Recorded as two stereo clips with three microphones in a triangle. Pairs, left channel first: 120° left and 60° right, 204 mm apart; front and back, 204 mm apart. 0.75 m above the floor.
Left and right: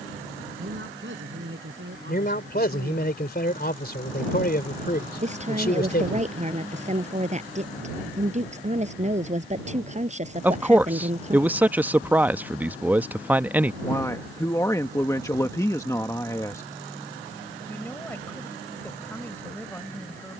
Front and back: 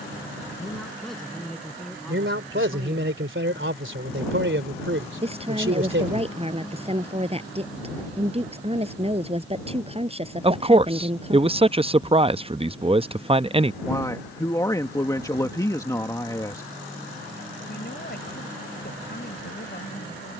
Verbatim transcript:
Near Mount Pleasant, he met a Confederate officer with a party of recruits. This time it was the right arm of the semaphore that dipped, and Duke's honest nose was but too conscious of what happened in court. Of course, it was such a surprise for these boys to find any... Why, who are influential if he is not, I asked.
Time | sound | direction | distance
0.6 | a man speaking | 90° right | ?
2.1 | a man speaking | 160° left | ?
5.2 | a woman speaking | 120° right | ?
10.4 | a man speaking | 135° right | ?
13.8 | a man speaking | 55° left | ?
17.7 | a woman speaking | 40° left | ?